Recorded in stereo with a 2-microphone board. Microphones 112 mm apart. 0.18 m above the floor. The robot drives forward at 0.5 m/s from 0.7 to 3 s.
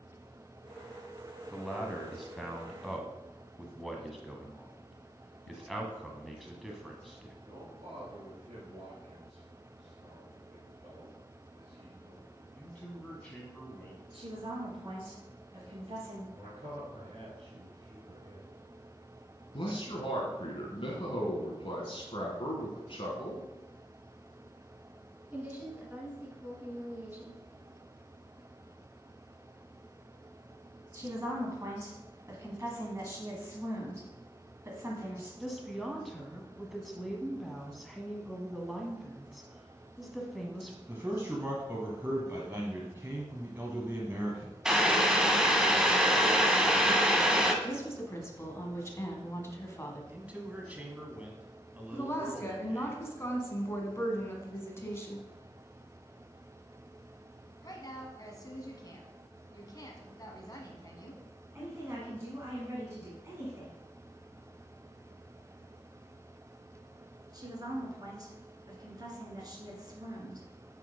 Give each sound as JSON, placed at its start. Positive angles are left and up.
{"t": 1.5, "sound": "a man speaking", "side_deg": 0, "distance_m": 1.0}
{"t": 7.5, "sound": "a man speaking", "side_deg": -60, "distance_m": 3.5}
{"t": 12.6, "sound": "a man speaking", "side_deg": 15, "distance_m": 1.1}
{"t": 14.1, "sound": "a woman speaking", "side_deg": -55, "distance_m": 3.5}
{"t": 16.3, "sound": "a man speaking", "side_deg": -60, "distance_m": 3.0}
{"t": 19.5, "sound": "a man speaking", "side_deg": 50, "distance_m": 1.7}
{"t": 25.3, "sound": "a woman speaking", "side_deg": -15, "distance_m": 1.6}
{"t": 30.9, "sound": "a woman speaking", "side_deg": -25, "distance_m": 1.5}
{"t": 35.4, "sound": "a woman speaking", "side_deg": 0, "distance_m": 1.2}
{"t": 40.9, "sound": "a man speaking", "side_deg": -20, "distance_m": 1.1}
{"t": 44.6, "sound": "boiling", "side_deg": -5, "distance_m": 0.8}
{"t": 47.6, "sound": "a woman speaking", "side_deg": 25, "distance_m": 1.1}
{"t": 50.1, "sound": "a man speaking", "side_deg": -15, "distance_m": 1.1}
{"t": 51.9, "sound": "a woman speaking", "side_deg": 25, "distance_m": 1.3}
{"t": 57.6, "sound": "a woman speaking", "side_deg": 35, "distance_m": 1.2}
{"t": 61.5, "sound": "a woman speaking", "side_deg": -25, "distance_m": 1.3}
{"t": 67.3, "sound": "a woman speaking", "side_deg": -35, "distance_m": 1.9}